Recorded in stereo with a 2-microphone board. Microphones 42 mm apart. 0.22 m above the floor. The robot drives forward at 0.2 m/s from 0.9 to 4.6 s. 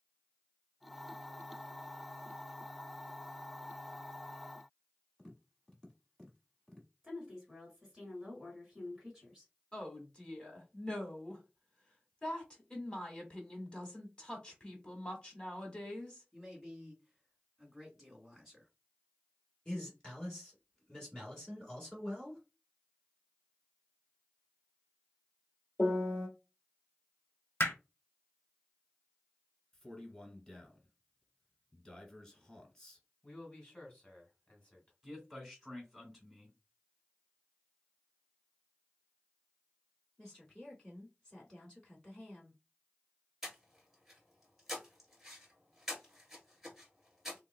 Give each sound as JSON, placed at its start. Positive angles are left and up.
{"t": 5.2, "sound": "tapping", "side_deg": 15, "distance_m": 1.3}
{"t": 7.0, "sound": "a woman speaking", "side_deg": 5, "distance_m": 2.0}
{"t": 9.7, "sound": "a woman speaking", "side_deg": 25, "distance_m": 1.3}
{"t": 16.3, "sound": "a man speaking", "side_deg": 0, "distance_m": 2.0}
{"t": 19.6, "sound": "a man speaking", "side_deg": 15, "distance_m": 2.5}
{"t": 25.8, "sound": "a piano", "side_deg": 40, "distance_m": 2.0}
{"t": 27.6, "sound": "hammering", "side_deg": 65, "distance_m": 0.8}
{"t": 29.7, "sound": "a man speaking", "side_deg": 15, "distance_m": 1.4}
{"t": 33.2, "sound": "a man speaking", "side_deg": 25, "distance_m": 1.7}
{"t": 35.0, "sound": "a man speaking", "side_deg": 0, "distance_m": 1.8}
{"t": 40.2, "sound": "a woman speaking", "side_deg": 20, "distance_m": 2.0}
{"t": 43.4, "sound": "breathing", "side_deg": 0, "distance_m": 1.5}